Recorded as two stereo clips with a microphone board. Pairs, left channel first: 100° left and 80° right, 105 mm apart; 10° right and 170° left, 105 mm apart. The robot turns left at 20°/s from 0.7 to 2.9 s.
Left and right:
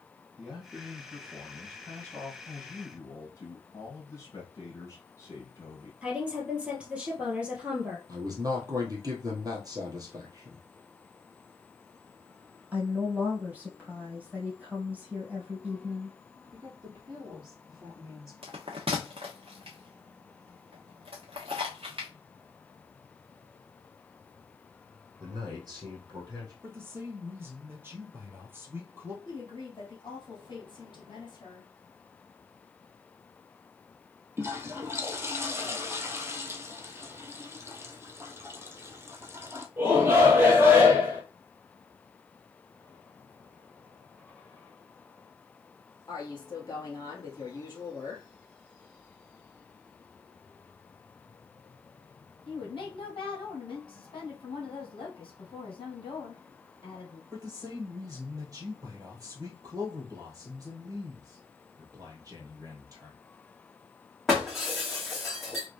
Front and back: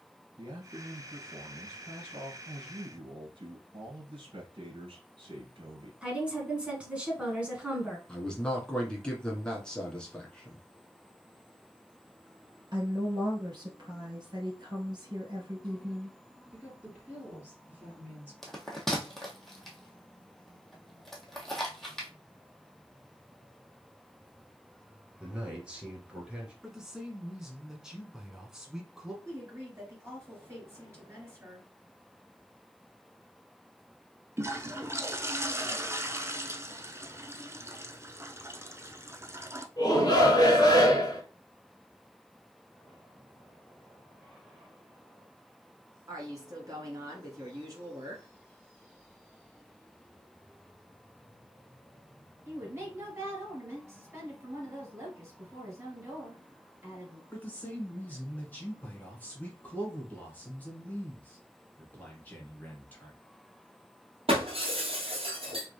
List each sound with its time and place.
0.4 s a man speaking: 160° right, 2 m; by 5.9 s 155° left, 2 m
6.0 s a woman speaking: 130° right, 1.3 m
8.1 s a man speaking: 90° right, 1.4 m
12.7 s a woman speaking: 150° right, 2 m
16.5 s a woman speaking: 115° right, 2 m
18.4 s a bell: 100° right, 1.3 m
25.2 s a man speaking: 110° right, 2.5 m
26.6 s a man speaking: 110° right, 1.2 m
29.2 s a woman speaking: 115° left, 2.5 m
34.4 s a toilet flushing: 130° right, 0.5 m
39.8 s a shout: 25° right, 1.7 m
46.1 s a woman speaking: 135° left, 1.7 m
52.5 s a woman speaking: 110° left, 2.5 m
57.3 s a man speaking: 70° right, 1.8 m
64.3 s breaking glass: 170° right, 1.7 m